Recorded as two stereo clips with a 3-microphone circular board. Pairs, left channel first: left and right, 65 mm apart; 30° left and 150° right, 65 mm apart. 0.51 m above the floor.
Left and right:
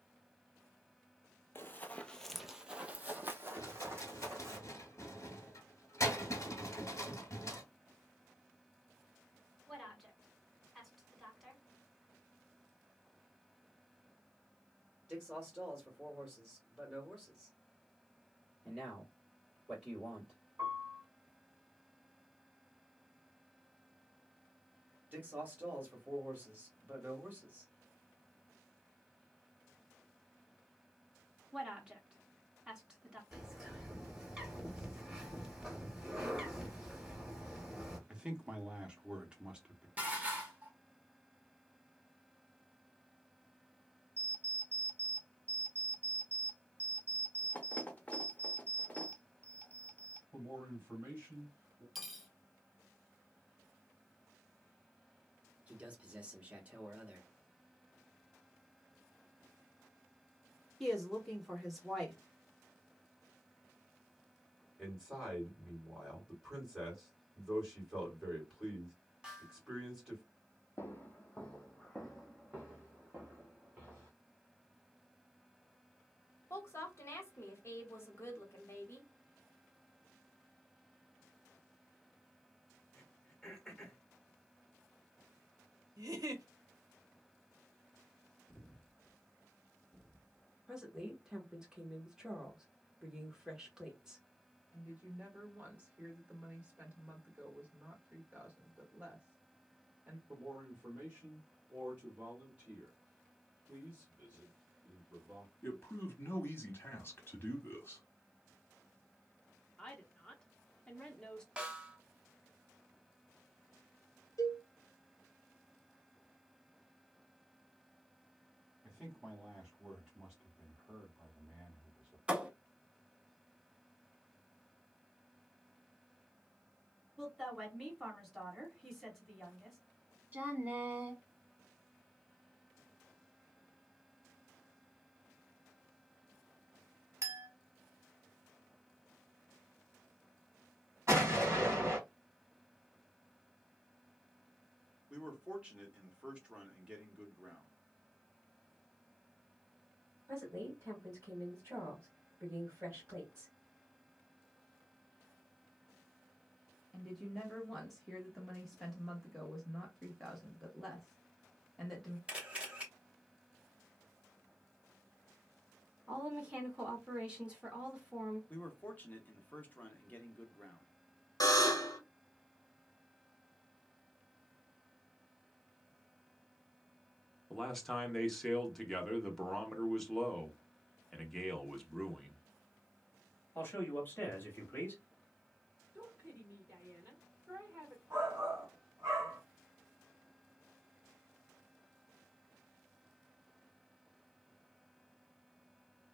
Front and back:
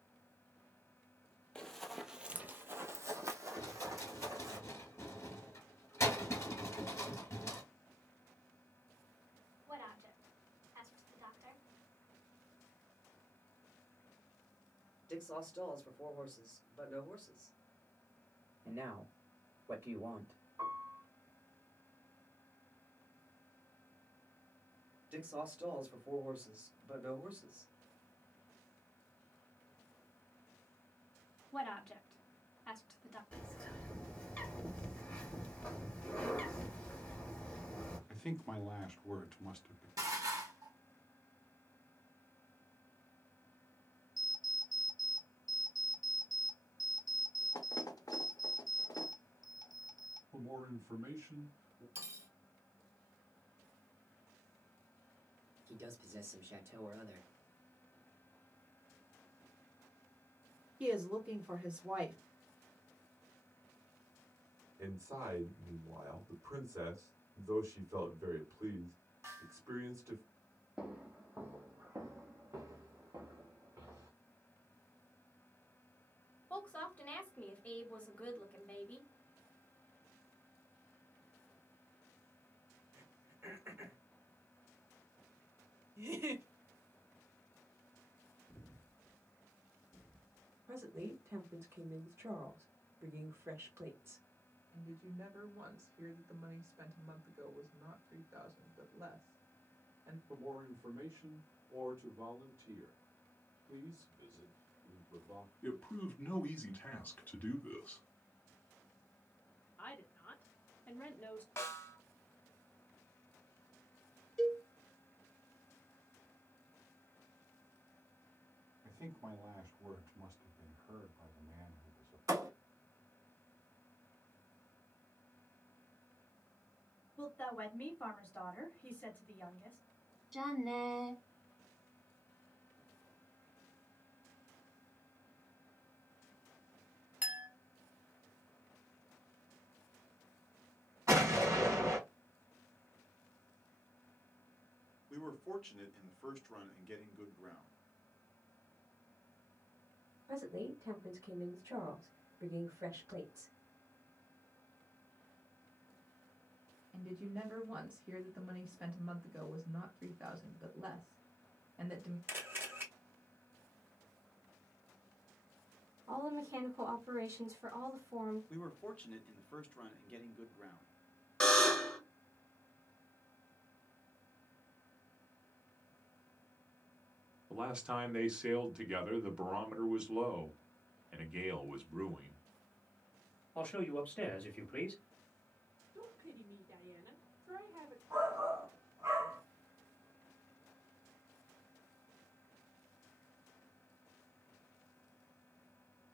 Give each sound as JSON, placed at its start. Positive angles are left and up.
{"t": 1.6, "sound": "running footsteps", "azimuth_deg": 95, "distance_m": 0.6}
{"t": 3.6, "sound": "a rattle", "azimuth_deg": 65, "distance_m": 0.9}
{"t": 9.7, "sound": "a woman speaking", "azimuth_deg": -175, "distance_m": 2.0}
{"t": 15.1, "sound": "a man speaking", "azimuth_deg": -15, "distance_m": 1.1}
{"t": 18.6, "sound": "a man speaking", "azimuth_deg": -165, "distance_m": 1.8}
{"t": 20.6, "sound": "a piano", "azimuth_deg": -125, "distance_m": 1.9}
{"t": 25.1, "sound": "a man speaking", "azimuth_deg": -115, "distance_m": 1.3}
{"t": 31.5, "sound": "a woman speaking", "azimuth_deg": -35, "distance_m": 0.7}
{"t": 33.3, "sound": "a bird", "azimuth_deg": -15, "distance_m": 1.1}
{"t": 38.1, "sound": "a man speaking", "azimuth_deg": -35, "distance_m": 0.7}
{"t": 40.0, "sound": "dishes clattering", "azimuth_deg": -150, "distance_m": 0.9}
{"t": 44.2, "sound": "an alarm clock", "azimuth_deg": 25, "distance_m": 0.5}
{"t": 50.3, "sound": "a man speaking", "azimuth_deg": -145, "distance_m": 2.5}
{"t": 52.0, "sound": "cutlery clinking", "azimuth_deg": 180, "distance_m": 0.6}
{"t": 55.7, "sound": "a man speaking", "azimuth_deg": -145, "distance_m": 0.9}
{"t": 60.8, "sound": "a woman speaking", "azimuth_deg": 180, "distance_m": 1.2}
{"t": 64.8, "sound": "a man speaking", "azimuth_deg": -170, "distance_m": 2.0}
{"t": 69.2, "sound": "a snare drum", "azimuth_deg": -160, "distance_m": 1.1}
{"t": 70.8, "sound": "footsteps", "azimuth_deg": 135, "distance_m": 0.9}
{"t": 76.5, "sound": "a woman speaking", "azimuth_deg": 85, "distance_m": 1.2}
{"t": 82.9, "sound": "throat clearing", "azimuth_deg": 170, "distance_m": 1.4}
{"t": 86.0, "sound": "a giggle", "azimuth_deg": -105, "distance_m": 0.8}
{"t": 88.5, "sound": "breathing", "azimuth_deg": 10, "distance_m": 1.0}
{"t": 90.7, "sound": "a woman speaking", "azimuth_deg": -165, "distance_m": 1.0}
{"t": 94.7, "sound": "a woman speaking", "azimuth_deg": -145, "distance_m": 1.5}
{"t": 100.3, "sound": "a man speaking", "azimuth_deg": -145, "distance_m": 1.5}
{"t": 105.6, "sound": "a man speaking", "azimuth_deg": 70, "distance_m": 1.3}
{"t": 109.8, "sound": "a woman speaking", "azimuth_deg": 25, "distance_m": 0.7}
{"t": 111.6, "sound": "a snare drum", "azimuth_deg": -15, "distance_m": 0.5}
{"t": 114.4, "sound": "a cowbell", "azimuth_deg": 110, "distance_m": 1.0}
{"t": 118.8, "sound": "a man speaking", "azimuth_deg": -170, "distance_m": 1.3}
{"t": 122.3, "sound": "a thud", "azimuth_deg": -160, "distance_m": 0.7}
{"t": 127.2, "sound": "a woman speaking", "azimuth_deg": 5, "distance_m": 1.5}
{"t": 130.3, "sound": "a woman speaking", "azimuth_deg": -65, "distance_m": 0.8}
{"t": 137.2, "sound": "a clink", "azimuth_deg": -90, "distance_m": 1.0}
{"t": 141.1, "sound": "an explosion", "azimuth_deg": -125, "distance_m": 1.7}
{"t": 145.1, "sound": "a man speaking", "azimuth_deg": -40, "distance_m": 0.8}
{"t": 150.3, "sound": "a woman speaking", "azimuth_deg": -135, "distance_m": 1.8}
{"t": 156.9, "sound": "a woman speaking", "azimuth_deg": 180, "distance_m": 0.9}
{"t": 162.3, "sound": "a camera shutter", "azimuth_deg": -145, "distance_m": 0.9}
{"t": 166.1, "sound": "a woman speaking", "azimuth_deg": -155, "distance_m": 1.3}
{"t": 168.5, "sound": "a man speaking", "azimuth_deg": 70, "distance_m": 0.7}
{"t": 171.4, "sound": "a buzzer", "azimuth_deg": 105, "distance_m": 1.0}
{"t": 177.5, "sound": "a man speaking", "azimuth_deg": 170, "distance_m": 0.7}
{"t": 183.6, "sound": "a man speaking", "azimuth_deg": 70, "distance_m": 1.3}
{"t": 185.9, "sound": "a woman speaking", "azimuth_deg": -140, "distance_m": 1.6}
{"t": 188.1, "sound": "a shout", "azimuth_deg": -130, "distance_m": 1.9}